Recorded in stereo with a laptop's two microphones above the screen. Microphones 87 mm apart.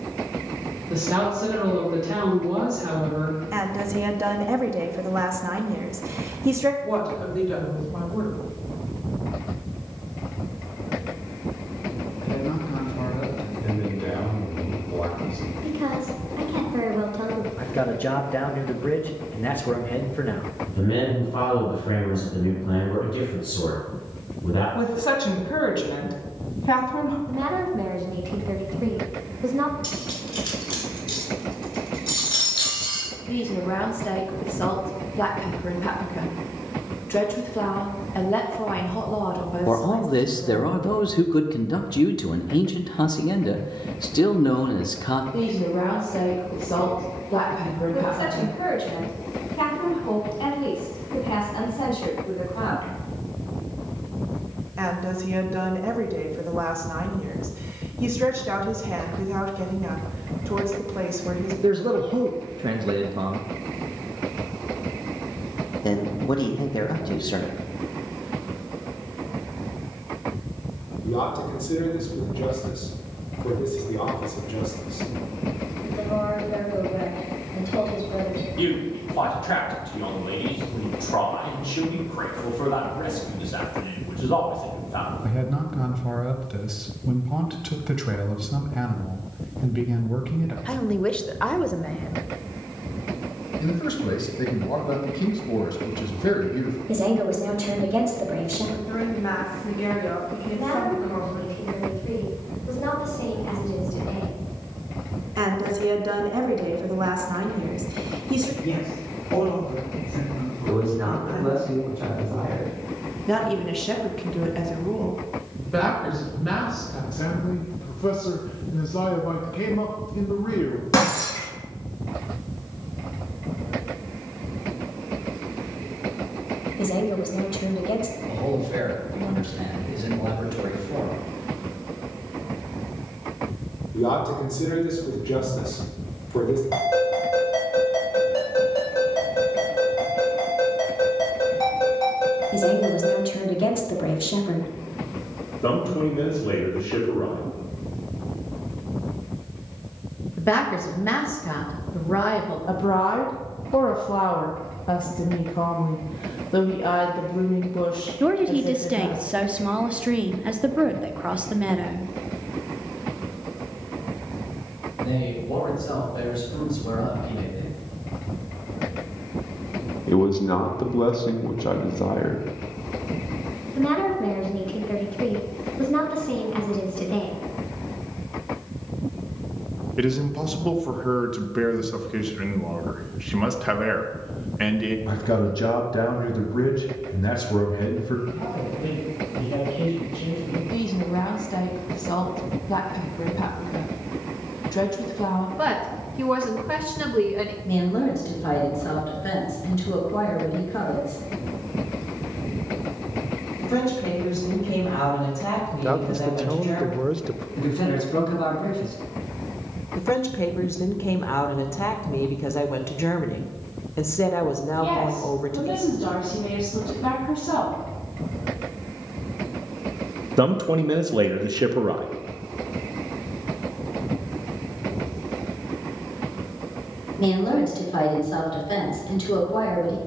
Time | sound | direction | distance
0.9 | a woman speaking | 50° right (ahead or behind) | 1.8 m
3.5 | a woman speaking | 30° right (ahead or behind) | 0.7 m
6.8 | a woman speaking | 10° left (ahead or behind) | 2.5 m
12.2 | a man speaking | 60° left (ahead or behind) | 1.1 m
13.6 | a man speaking | 15° left (ahead or behind) | 2.5 m
15.6 | a woman speaking | 65° right (ahead or behind) | 1.2 m
17.6 | a man speaking | 20° left (ahead or behind) | 0.7 m
20.7 | a man speaking | 90° left | 3 m
24.8 | a woman speaking | 65° left (ahead or behind) | 1.6 m
27.3 | a woman speaking | 45° right (ahead or behind) | 1.1 m
29.8 | cutlery clinking | 80° left | 1.9 m
33.3 | a woman speaking | 25° left (ahead or behind) | 1.0 m
39.7 | a man speaking | 55° left (ahead or behind) | 0.6 m
45.3 | a woman speaking | 65° left (ahead or behind) | 1.4 m
47.9 | a woman speaking | 80° left | 3.5 m
54.8 | a woman speaking | 30° right (ahead or behind) | 0.9 m
61.6 | a man speaking | 60° right (ahead or behind) | 0.5 m
65.8 | a man speaking | 55° left (ahead or behind) | 0.7 m
71.0 | a man speaking | 80° left | 1.5 m
75.8 | a woman speaking | 40° left (ahead or behind) | 3 m
78.6 | a man speaking | 65° left (ahead or behind) | 2.0 m
85.2 | a man speaking | 10° right (ahead or behind) | 0.7 m
90.7 | a woman speaking | 10° left (ahead or behind) | 0.6 m
93.6 | a man speaking | 55° left (ahead or behind) | 1.2 m
96.9 | a woman speaking | 35° right (ahead or behind) | 1.9 m
98.9 | a woman speaking | 45° left (ahead or behind) | 1.0 m
100.5 | a woman speaking | 40° left (ahead or behind) | 4 m
105.4 | a woman speaking | 60° right (ahead or behind) | 1.5 m
108.6 | a man speaking | 60° left (ahead or behind) | 2 m
110.6 | a man speaking | 35° right (ahead or behind) | 2.5 m
113.3 | a woman speaking | centre (ahead or behind) | 1.1 m
115.6 | a woman speaking | centre (ahead or behind) | 1.2 m
117.1 | a man speaking | 50° left (ahead or behind) | 0.7 m
120.9 | breaking glass | 45° left (ahead or behind) | 3 m
126.8 | a woman speaking | 75° left (ahead or behind) | 1.3 m
128.3 | a man speaking | 55° right (ahead or behind) | 1.8 m
133.9 | a man speaking | 65° left (ahead or behind) | 2.5 m
136.7 | a ringtone | 45° left (ahead or behind) | 3 m
142.5 | a woman speaking | 85° left | 1.0 m
145.6 | a man speaking | 60° left (ahead or behind) | 1.4 m
150.4 | a woman speaking | 30° left (ahead or behind) | 0.9 m
152.7 | a woman speaking | 60° left (ahead or behind) | 0.6 m
158.2 | a woman speaking | 15° right (ahead or behind) | 0.5 m
165.0 | a man speaking | 65° left (ahead or behind) | 4 m
170.1 | a man speaking | 55° left (ahead or behind) | 0.7 m
173.7 | a woman speaking | 15° left (ahead or behind) | 1.3 m
180.0 | a man speaking | 5° right (ahead or behind) | 0.6 m
185.1 | a man speaking | 60° left (ahead or behind) | 1.2 m
188.3 | a man speaking | 80° left | 3.5 m
190.7 | a woman speaking | 50° left (ahead or behind) | 1.3 m
195.6 | a woman speaking | 20° right (ahead or behind) | 0.9 m
197.7 | a woman speaking | 35° left (ahead or behind) | 1.3 m
203.6 | a woman speaking | 45° left (ahead or behind) | 3.5 m
205.8 | a man speaking | 5° right (ahead or behind) | 0.5 m
207.6 | a man speaking | 75° left (ahead or behind) | 2 m
210.0 | a woman speaking | 30° left (ahead or behind) | 0.7 m
214.8 | a woman speaking | 75° left (ahead or behind) | 3 m
220.4 | a man speaking | 50° right (ahead or behind) | 0.5 m
227.2 | a woman speaking | 75° left (ahead or behind) | 2.5 m